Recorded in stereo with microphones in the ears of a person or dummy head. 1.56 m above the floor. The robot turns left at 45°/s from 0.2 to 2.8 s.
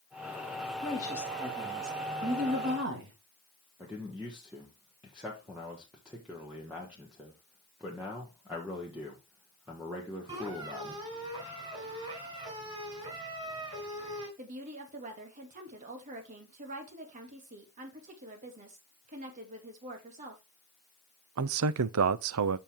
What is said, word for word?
Gracious heavens, neither have I. I didn't used to, except when I was particularly imaginative. But now, I really do. I'm a regular fool about it. The beauty of the weather had tempted old Hurricane to ride to the county seat on particular business, connected with his ward herself. On second thoughts, however,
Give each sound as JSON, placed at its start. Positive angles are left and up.
{"t": 0.8, "sound": "a woman speaking", "azimuth_deg": 25, "distance_m": 2.5}
{"t": 3.8, "sound": "a man speaking", "side_deg": -5, "distance_m": 1.5}
{"t": 10.3, "sound": "a squeak", "side_deg": -30, "distance_m": 5.5}
{"t": 14.4, "sound": "a woman speaking", "side_deg": -40, "distance_m": 2.0}
{"t": 21.4, "sound": "a man speaking", "side_deg": -75, "distance_m": 0.5}